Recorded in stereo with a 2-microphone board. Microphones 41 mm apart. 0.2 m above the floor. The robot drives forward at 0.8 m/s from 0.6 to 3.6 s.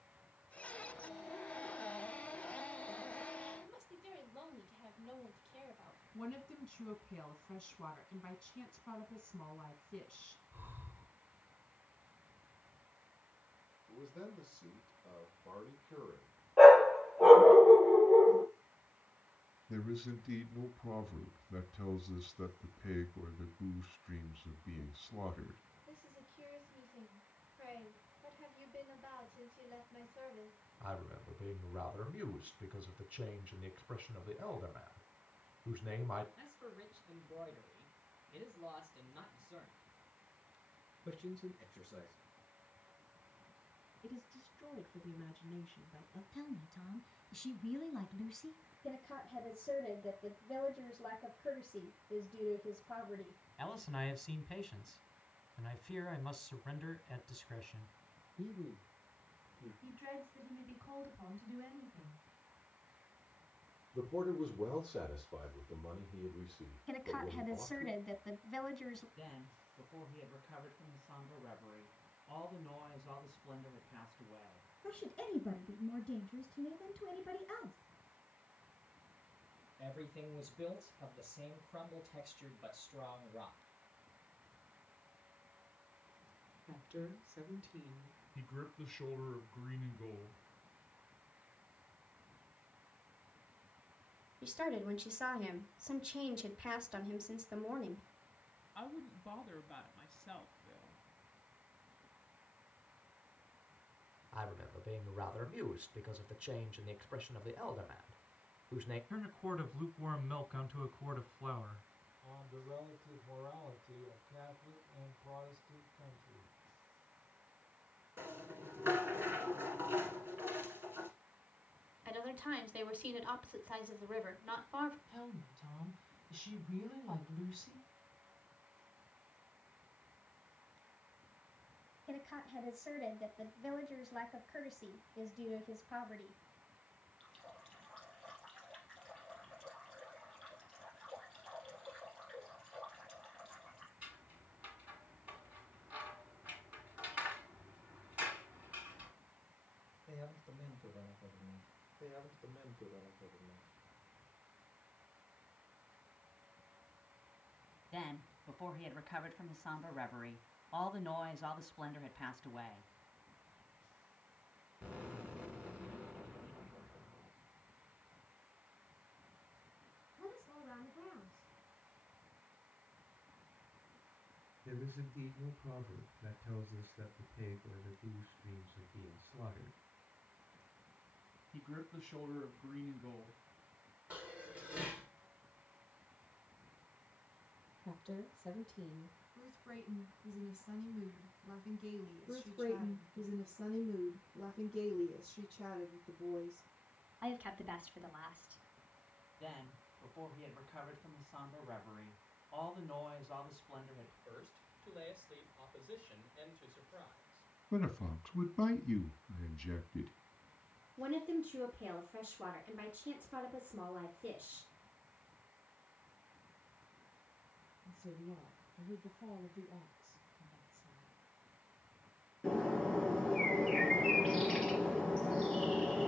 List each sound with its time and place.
3.6 s a woman speaking: 10° right (ahead or behind), 4.5 m
6.1 s a woman speaking: 10° left (ahead or behind), 1.8 m
10.5 s breathing: 55° right (ahead or behind), 1.3 m
13.9 s a man speaking: 10° right (ahead or behind), 3.5 m
16.6 s a dog barking: 5° right (ahead or behind), 1.2 m
19.7 s a man speaking: 10° right (ahead or behind), 1.2 m
25.9 s a woman speaking: 20° right (ahead or behind), 3.5 m
30.8 s a man speaking: 35° right (ahead or behind), 1.6 m
36.4 s a man speaking: 15° right (ahead or behind), 2.5 m
41.0 s a man speaking: centre (ahead or behind), 4 m
44.0 s a woman speaking: 10° left (ahead or behind), 2.5 m
46.3 s a woman speaking: 5° left (ahead or behind), 1.2 m
48.8 s a woman speaking: 10° left (ahead or behind), 5.5 m
53.6 s a man speaking: centre (ahead or behind), 1.1 m
58.4 s a man speaking: 10° left (ahead or behind), 5.5 m
59.8 s a woman speaking: 55° right (ahead or behind), 2.5 m
63.9 s a man speaking: 10° left (ahead or behind), 6 m
66.9 s a woman speaking: 5° right (ahead or behind), 1.3 m
69.2 s a woman speaking: 5° left (ahead or behind), 5.5 m
74.8 s a woman speaking: 20° left (ahead or behind), 1.3 m
79.8 s a man speaking: 5° right (ahead or behind), 4 m
86.7 s a woman speaking: 30° right (ahead or behind), 3 m
88.3 s a man speaking: 10° left (ahead or behind), 1.3 m
94.4 s a woman speaking: 20° right (ahead or behind), 1.3 m
98.8 s a woman speaking: 20° left (ahead or behind), 1.0 m
104.3 s a man speaking: 30° right (ahead or behind), 1.1 m
109.1 s a man speaking: 25° right (ahead or behind), 1.4 m
112.2 s a man speaking: 5° right (ahead or behind), 6.5 m
118.2 s a rattle: 70° right (ahead or behind), 1.7 m
122.0 s a woman speaking: 35° right (ahead or behind), 1.4 m
125.1 s a woman speaking: 5° right (ahead or behind), 5.5 m
132.1 s a woman speaking: 10° right (ahead or behind), 1.2 m
137.2 s a running tap: 10° left (ahead or behind), 4.5 m
144.0 s scissors: 35° right (ahead or behind), 2.5 m
150.1 s a man speaking: 10° right (ahead or behind), 3.5 m
152.0 s a man speaking: 30° right (ahead or behind), 2 m
157.9 s a woman speaking: 5° left (ahead or behind), 1.0 m
164.8 s an explosion: 30° right (ahead or behind), 1.5 m
170.2 s a woman speaking: 10° left (ahead or behind), 1.9 m
174.7 s a man speaking: 55° right (ahead or behind), 2.5 m
181.5 s a man speaking: centre (ahead or behind), 1.2 m
184.1 s dishes clattering: 30° right (ahead or behind), 3 m
187.8 s a woman speaking: 10° left (ahead or behind), 6 m
189.3 s a woman speaking: 15° right (ahead or behind), 5.5 m
192.3 s a woman speaking: 10° left (ahead or behind), 5 m
197.2 s a woman speaking: 35° right (ahead or behind), 1.4 m
199.4 s a woman speaking: centre (ahead or behind), 6 m
204.2 s a man speaking: 30° right (ahead or behind), 3.5 m
207.7 s a man speaking: 15° left (ahead or behind), 1.0 m
211.0 s a woman speaking: 40° right (ahead or behind), 2.5 m
217.8 s a woman speaking: 10° left (ahead or behind), 6 m
222.4 s a bird: 10° left (ahead or behind), 3.5 m